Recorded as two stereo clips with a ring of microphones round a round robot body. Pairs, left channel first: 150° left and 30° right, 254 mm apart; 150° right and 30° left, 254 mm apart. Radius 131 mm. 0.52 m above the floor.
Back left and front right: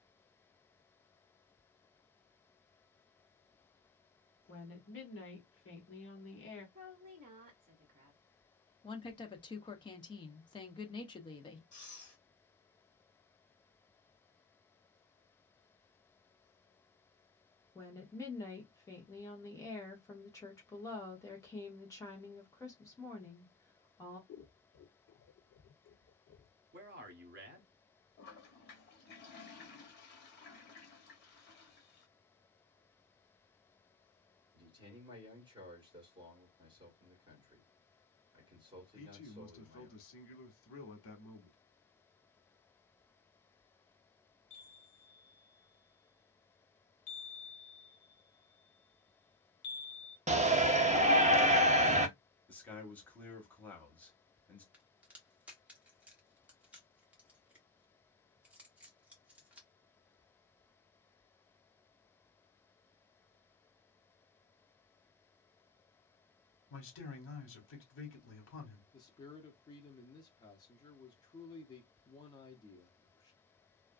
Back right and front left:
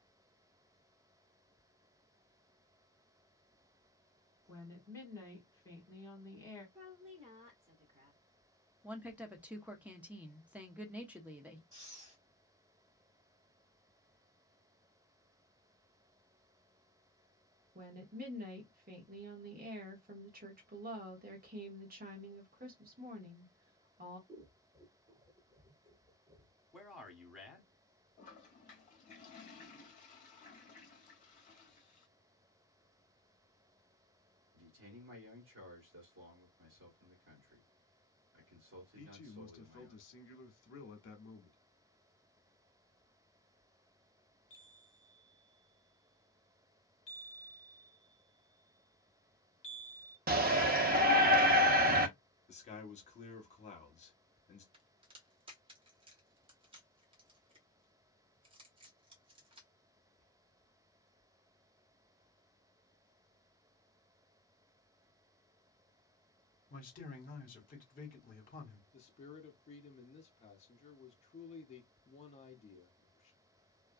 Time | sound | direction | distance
4.5 | a woman speaking | 135° left | 1.6 m
6.8 | a woman speaking | 10° right | 0.9 m
8.8 | a woman speaking | 105° left | 0.6 m
11.7 | breathing | 100° left | 1.8 m
17.8 | a woman speaking | 75° left | 0.9 m
24.3 | scissors | 100° left | 0.5 m
26.7 | a man speaking | 60° right | 1.0 m
28.2 | a toilet flushing | 165° left | 1.2 m
34.5 | a man speaking | 40° left | 1.5 m
39.0 | a man speaking | 175° left | 1.1 m
44.5 | a chime | 170° left | 1.0 m
50.3 | a shout | 10° left | 0.7 m
52.5 | a man speaking | 135° right | 1.2 m
54.7 | a crack | 45° left | 1.1 m
60.2 | whispering | 20° left | 0.7 m
66.7 | a man speaking | 160° left | 1.4 m
68.9 | a man speaking | 160° right | 0.6 m